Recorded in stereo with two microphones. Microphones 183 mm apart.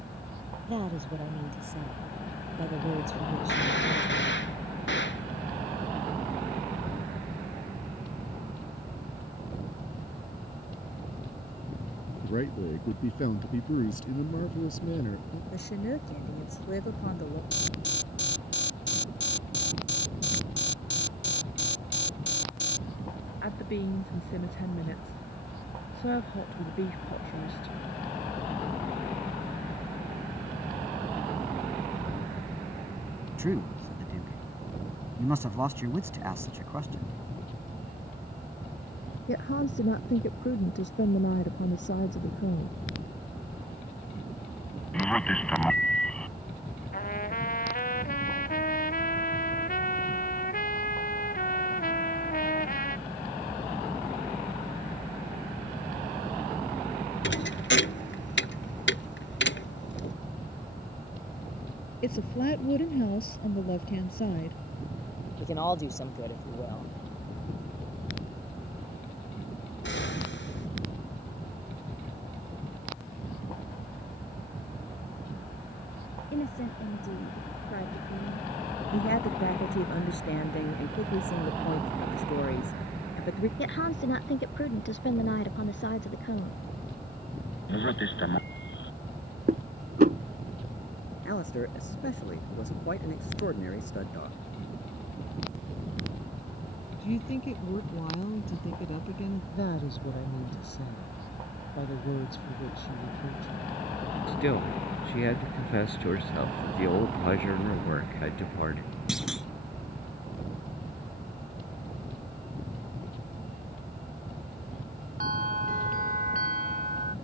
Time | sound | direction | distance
0.7 | a woman speaking | 30° right (ahead or behind) | ?
3.5 | a gunshot | 80° left | ?
12.2 | a man speaking | 50° left (ahead or behind) | ?
15.5 | a woman speaking | 65° left (ahead or behind) | ?
17.5 | an alarm | 75° left (ahead or behind) | ?
23.4 | a woman speaking | 65° left (ahead or behind) | ?
33.4 | a man speaking | 15° right (ahead or behind) | ?
39.3 | a woman speaking | 75° left (ahead or behind) | ?
44.9 | a man speaking | 5° left (ahead or behind) | ?
46.9 | a trumpet | 50° left (ahead or behind) | ?
57.2 | a thud | 80° left | ?
62.0 | a woman speaking | 55° left (ahead or behind) | ?
65.4 | a man speaking | 15° left (ahead or behind) | ?
69.8 | an explosion | 80° left | ?
76.3 | a woman speaking | 65° left (ahead or behind) | ?
78.9 | a woman speaking | 70° left (ahead or behind) | ?
83.6 | a woman speaking | 80° left | ?
87.7 | a man speaking | 75° left (ahead or behind) | ?
89.5 | dishes clattering | 55° right (ahead or behind) | ?
91.2 | a man speaking | 80° left | ?
97.0 | a woman speaking | 35° left (ahead or behind) | ?
99.5 | a woman speaking | 65° left (ahead or behind) | ?
104.3 | a man speaking | 75° left (ahead or behind) | ?
109.1 | a clunk | centre (ahead or behind) | ?
115.2 | a bell | 50° right (ahead or behind) | ?